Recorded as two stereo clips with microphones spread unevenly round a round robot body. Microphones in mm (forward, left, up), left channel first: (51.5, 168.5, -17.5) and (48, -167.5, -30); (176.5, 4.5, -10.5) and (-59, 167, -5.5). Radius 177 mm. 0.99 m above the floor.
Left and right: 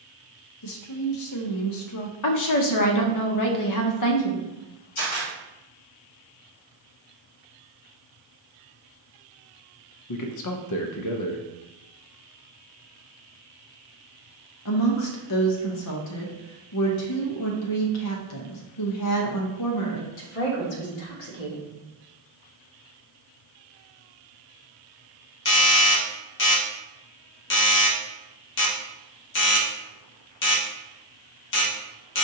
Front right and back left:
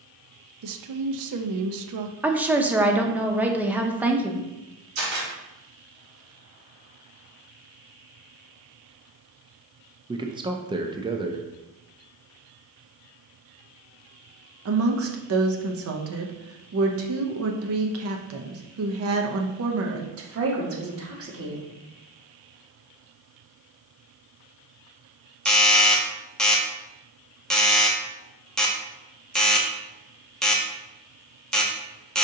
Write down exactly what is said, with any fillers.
The strange surname struck. I'm sure, sir, I don't know rightly how to thank you. We could stop there together. Amongst those consulted were two or three captains who had on former. Its fragrance was intoxicating.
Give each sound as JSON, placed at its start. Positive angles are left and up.
{"t": 0.6, "sound": "a woman speaking", "azimuth_deg": 130, "distance_m": 0.6}
{"t": 2.2, "sound": "a woman speaking", "azimuth_deg": 60, "distance_m": 0.7}
{"t": 5.0, "sound": "a camera shutter", "azimuth_deg": 130, "distance_m": 1.8}
{"t": 10.1, "sound": "a man speaking", "azimuth_deg": 75, "distance_m": 0.5}
{"t": 14.7, "sound": "a woman speaking", "azimuth_deg": 120, "distance_m": 0.8}
{"t": 20.2, "sound": "a woman speaking", "azimuth_deg": 105, "distance_m": 1.3}
{"t": 25.4, "sound": "a doorbell", "azimuth_deg": 50, "distance_m": 0.8}